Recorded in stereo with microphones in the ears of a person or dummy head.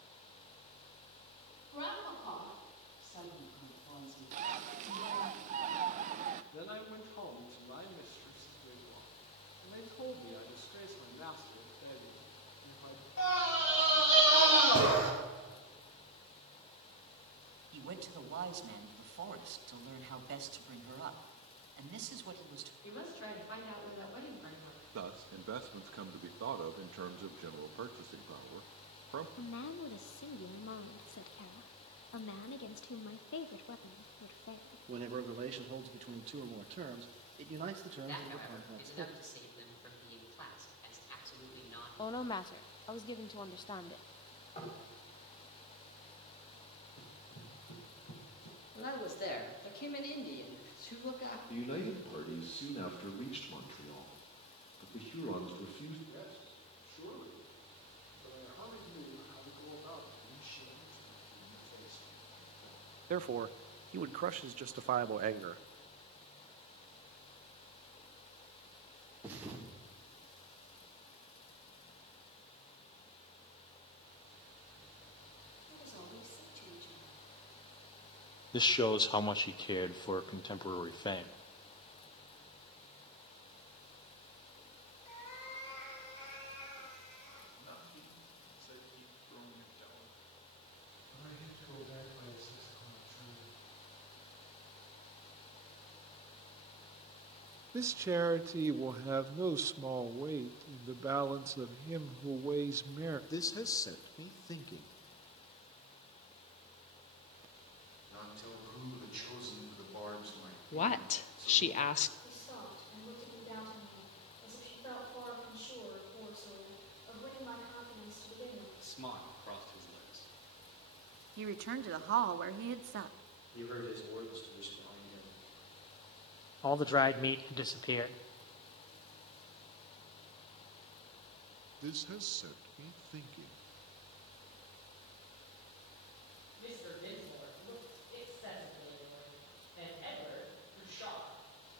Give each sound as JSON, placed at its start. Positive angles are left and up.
{"t": 1.7, "sound": "a woman speaking", "side_deg": 35, "distance_m": 9.0}
{"t": 4.3, "sound": "a bird", "side_deg": -40, "distance_m": 0.6}
{"t": 6.5, "sound": "a man speaking", "side_deg": 60, "distance_m": 2.5}
{"t": 13.2, "sound": "a scream", "side_deg": 75, "distance_m": 5.5}
{"t": 17.7, "sound": "a man speaking", "side_deg": -65, "distance_m": 2.5}
{"t": 22.8, "sound": "a woman speaking", "side_deg": 85, "distance_m": 5.5}
{"t": 24.9, "sound": "a man speaking", "side_deg": -75, "distance_m": 0.8}
{"t": 29.4, "sound": "a woman speaking", "side_deg": 70, "distance_m": 1.0}
{"t": 34.9, "sound": "a man speaking", "side_deg": -40, "distance_m": 1.1}
{"t": 38.1, "sound": "a man speaking", "side_deg": 20, "distance_m": 5.5}
{"t": 42.0, "sound": "a woman speaking", "side_deg": 20, "distance_m": 0.7}
{"t": 44.5, "sound": "knocking", "side_deg": 45, "distance_m": 7.0}
{"t": 47.0, "sound": "running footsteps", "side_deg": 75, "distance_m": 5.0}
{"t": 48.8, "sound": "a man speaking", "side_deg": 55, "distance_m": 3.0}
{"t": 51.5, "sound": "a man speaking", "side_deg": 35, "distance_m": 2.0}
{"t": 56.1, "sound": "a man speaking", "side_deg": 70, "distance_m": 4.5}
{"t": 60.2, "sound": "a man speaking", "side_deg": 75, "distance_m": 5.5}
{"t": 63.1, "sound": "a man speaking", "side_deg": -45, "distance_m": 0.6}
{"t": 69.2, "sound": "a thud", "side_deg": -15, "distance_m": 1.7}
{"t": 75.7, "sound": "a woman speaking", "side_deg": 45, "distance_m": 8.0}
{"t": 78.5, "sound": "a man speaking", "side_deg": 25, "distance_m": 0.6}
{"t": 85.0, "sound": "a cat meowing", "side_deg": 35, "distance_m": 7.5}
{"t": 87.5, "sound": "a man speaking", "side_deg": 35, "distance_m": 4.0}
{"t": 91.1, "sound": "a man speaking", "side_deg": 50, "distance_m": 8.5}
{"t": 97.7, "sound": "a man speaking", "side_deg": -15, "distance_m": 0.7}
{"t": 103.3, "sound": "a man speaking", "side_deg": 20, "distance_m": 1.0}
{"t": 108.1, "sound": "a man speaking", "side_deg": 65, "distance_m": 5.5}
{"t": 110.7, "sound": "a woman speaking", "side_deg": 40, "distance_m": 0.8}
{"t": 112.2, "sound": "a woman speaking", "side_deg": 30, "distance_m": 6.5}
{"t": 118.8, "sound": "a man speaking", "side_deg": 40, "distance_m": 4.5}
{"t": 121.4, "sound": "a woman speaking", "side_deg": -65, "distance_m": 1.0}
{"t": 123.5, "sound": "a man speaking", "side_deg": 80, "distance_m": 6.5}
{"t": 126.6, "sound": "a man speaking", "side_deg": 20, "distance_m": 0.5}
{"t": 131.8, "sound": "a man speaking", "side_deg": -70, "distance_m": 0.7}
{"t": 136.6, "sound": "a woman speaking", "side_deg": 75, "distance_m": 5.5}